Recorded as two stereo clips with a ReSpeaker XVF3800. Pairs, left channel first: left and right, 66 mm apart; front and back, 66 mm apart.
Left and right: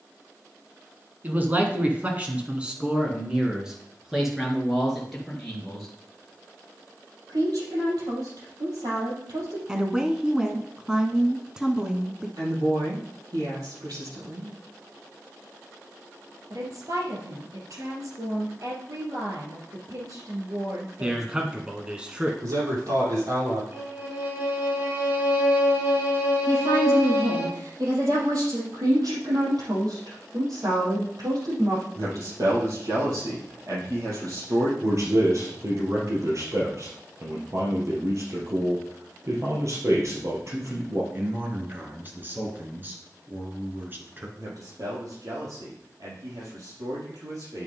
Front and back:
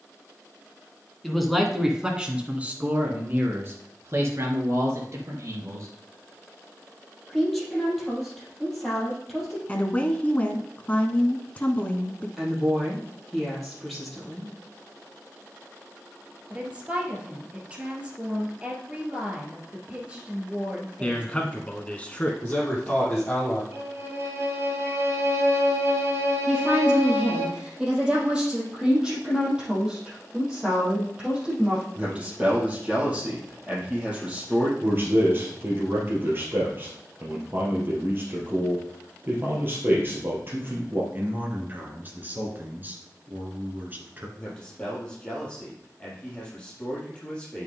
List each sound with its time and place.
1.2 s a man speaking: 80° right, 1.6 m; by 5.9 s straight behind, 3 m
7.3 s a woman speaking: 85° right, 4.5 m
9.7 s a woman speaking: 30° right, 1.1 m
12.4 s a woman speaking: 90° right, 4.5 m
16.5 s a woman speaking: 110° right, 2.5 m
21.0 s a man speaking: 35° right, 1.2 m
22.4 s a man speaking: 70° right, 5 m
23.7 s a violin: 140° right, 4 m
26.5 s a woman speaking: 105° right, 5 m
28.7 s a woman speaking: 105° right, 4.5 m
31.9 s a man speaking: 110° right, 4.5 m
34.8 s a man speaking: 125° right, 3 m
41.1 s a man speaking: 135° right, 2 m
44.4 s a man speaking: 75° right, 4.5 m